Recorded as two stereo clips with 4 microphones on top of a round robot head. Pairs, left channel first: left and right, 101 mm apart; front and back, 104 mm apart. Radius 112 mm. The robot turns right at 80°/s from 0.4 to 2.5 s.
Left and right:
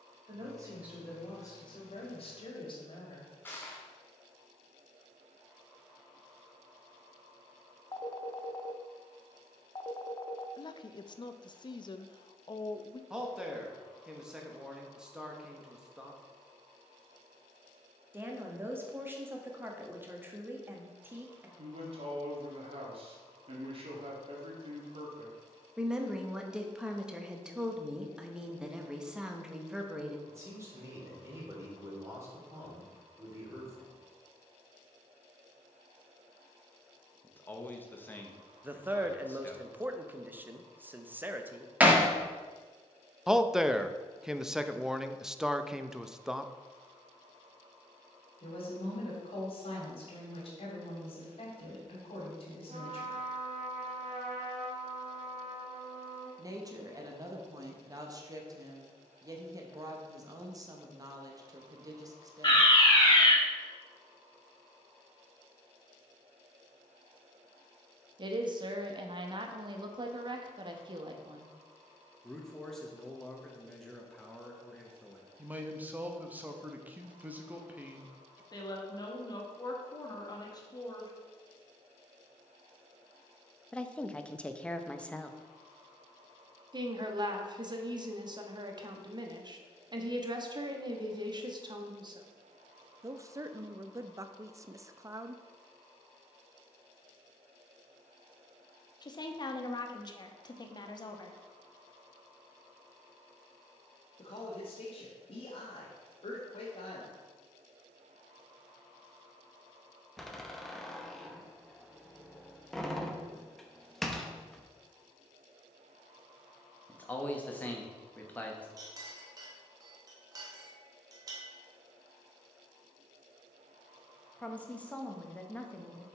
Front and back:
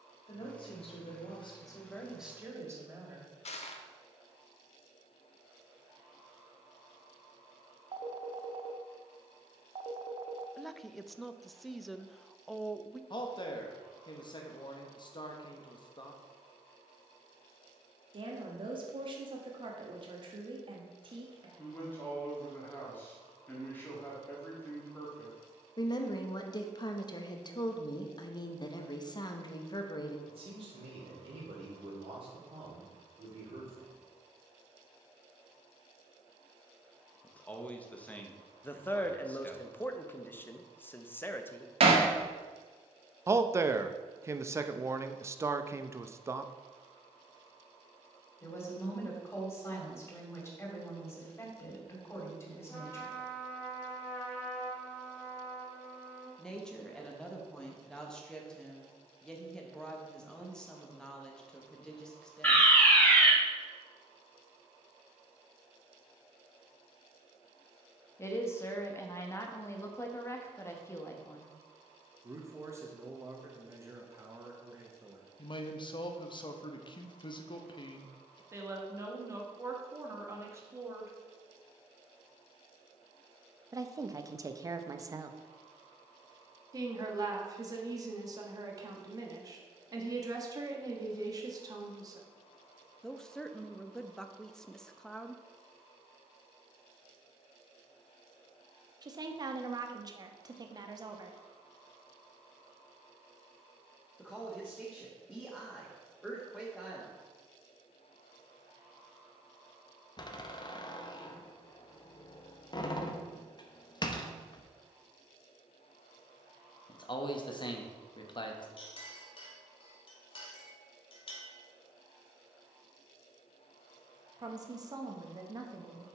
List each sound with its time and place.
0.3 s a woman speaking: 50° right, 1.7 m; by 3.3 s 120° left, 1.7 m
3.5 s crushing: 15° left, 0.7 m
7.9 s a phone ringing: 140° left, 0.6 m
10.6 s a woman speaking: 90° left, 0.5 m
13.1 s a man speaking: 10° right, 1.0 m
18.1 s a woman speaking: 155° right, 1.4 m
21.6 s a man speaking: 75° right, 1.8 m
25.8 s a woman speaking: 10° right, 0.8 m
30.3 s a man speaking: 150° right, 3 m
37.2 s a man speaking: 55° left, 1.0 m
38.6 s a man speaking: 45° right, 0.6 m
41.8 s hammering: 165° right, 1.3 m
43.3 s a man speaking: 170° right, 0.5 m
48.4 s a woman speaking: 60° left, 2.5 m
52.7 s a trumpet: 75° right, 1.7 m
56.4 s a woman speaking: 80° right, 1.1 m
62.4 s a fire alarm: 65° left, 2.5 m
68.2 s a woman speaking: 60° right, 0.9 m
72.2 s a man speaking: 170° left, 1.1 m
75.4 s a man speaking: 20° right, 0.8 m
78.5 s a woman speaking: 125° left, 1.6 m
83.7 s a woman speaking: 160° left, 0.7 m
86.7 s a woman speaking: 130° right, 1.1 m
93.0 s a woman speaking: 80° right, 0.5 m
99.0 s a woman speaking: 130° left, 1.0 m
104.2 s a man speaking: 85° left, 1.3 m
110.2 s a door slam: 5° left, 0.7 m
116.9 s a man speaking: 20° left, 1.1 m
118.8 s a clink: 35° right, 1.2 m
124.4 s a woman speaking: 160° left, 1.1 m